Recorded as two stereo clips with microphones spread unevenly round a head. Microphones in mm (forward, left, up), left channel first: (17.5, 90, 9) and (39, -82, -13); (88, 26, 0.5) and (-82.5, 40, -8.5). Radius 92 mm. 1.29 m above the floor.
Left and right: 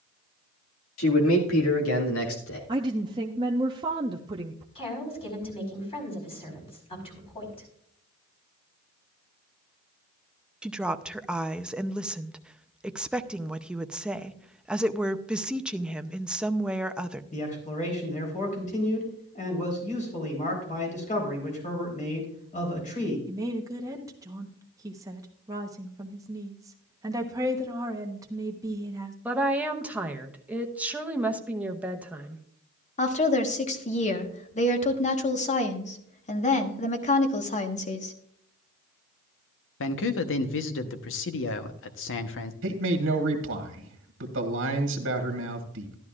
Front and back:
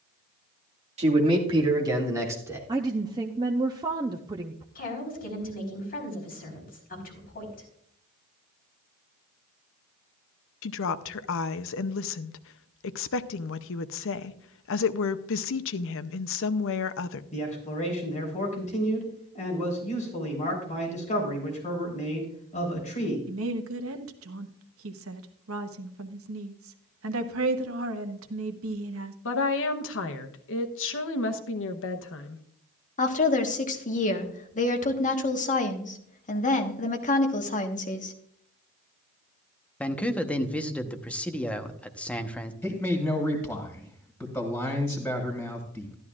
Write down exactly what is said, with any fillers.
She would meet Peter again the next day. I didn't think men were fond of putting. Carol was given to making friends of his servants, up to a point. She dropped her eyes and listened, expecting what he would say, as it were beseeching him in some way or other. The exploration therefore continued, and was usefully marked by a discovery which Herbert made of a tree. You made a good end, John, he said, rising from his knees, and I pray that our end may be as... But I am tired. It surely must be near bedtime. After their sixth year, they are taught natural science, and then the mechanical sciences. Vancouver then visited the Presidio at San Francisco. Kate made no reply, but the lines about her mouth deepened.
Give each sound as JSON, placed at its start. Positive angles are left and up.
{"t": 1.0, "sound": "a man speaking", "azimuth_deg": 120, "distance_m": 1.9}
{"t": 2.7, "sound": "a woman speaking", "azimuth_deg": -130, "distance_m": 0.5}
{"t": 4.8, "sound": "a woman speaking", "azimuth_deg": 35, "distance_m": 4.5}
{"t": 10.6, "sound": "a woman speaking", "azimuth_deg": 0, "distance_m": 0.6}
{"t": 17.3, "sound": "a man speaking", "azimuth_deg": 45, "distance_m": 4.0}
{"t": 23.3, "sound": "a woman speaking", "azimuth_deg": -155, "distance_m": 0.9}
{"t": 29.2, "sound": "a woman speaking", "azimuth_deg": 0, "distance_m": 1.0}
{"t": 33.0, "sound": "a woman speaking", "azimuth_deg": 45, "distance_m": 1.3}
{"t": 39.8, "sound": "a man speaking", "azimuth_deg": 80, "distance_m": 1.0}
{"t": 42.6, "sound": "a man speaking", "azimuth_deg": -90, "distance_m": 1.5}